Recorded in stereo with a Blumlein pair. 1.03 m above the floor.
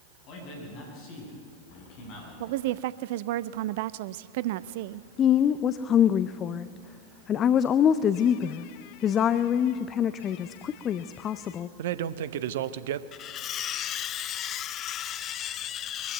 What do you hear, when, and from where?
0.3 s a man speaking: 40° left, 7 m
2.4 s a woman speaking: 50° right, 0.6 m
5.2 s a woman speaking: 25° left, 0.5 m
11.8 s a man speaking: 55° right, 0.8 m
13.1 s cutlery clinking: 30° left, 0.6 m